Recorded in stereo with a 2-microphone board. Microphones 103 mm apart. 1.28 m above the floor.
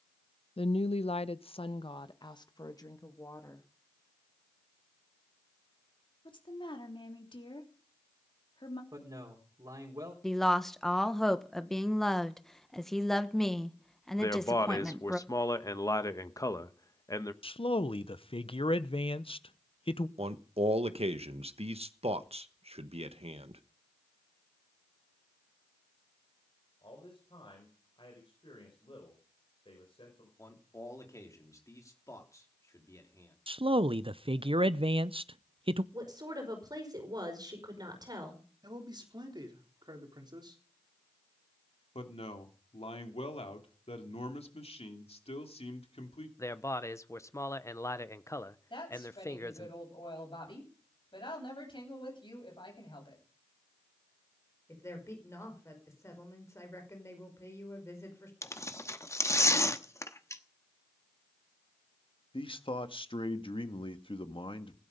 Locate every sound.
0.6 s a woman speaking: 65° left (ahead or behind), 0.6 m; by 3.7 s 30° left (ahead or behind), 1.7 m
6.2 s a woman speaking: 55° left (ahead or behind), 3.5 m
8.9 s a man speaking: 40° right (ahead or behind), 4 m
10.2 s a woman speaking: 5° left (ahead or behind), 1.3 m
14.2 s a man speaking: 35° left (ahead or behind), 1.1 m
17.4 s a man speaking: 60° left (ahead or behind), 1.0 m
20.2 s a man speaking: 80° right, 1.2 m
26.8 s a man speaking: 60° left (ahead or behind), 4.5 m
30.4 s a man speaking: 30° left (ahead or behind), 3.5 m
33.5 s a man speaking: 65° right (ahead or behind), 0.6 m
35.9 s a woman speaking: 40° right (ahead or behind), 5 m
38.6 s a man speaking: 45° right (ahead or behind), 3.5 m
42.0 s a man speaking: 80° left, 2.5 m
46.4 s a man speaking: 30° left (ahead or behind), 0.9 m
48.7 s a woman speaking: 55° left (ahead or behind), 9.5 m
54.7 s a woman speaking: 30° left (ahead or behind), 4.5 m
58.4 s tearing paper: 30° left (ahead or behind), 1.1 m
62.3 s a man speaking: 60° left (ahead or behind), 1.5 m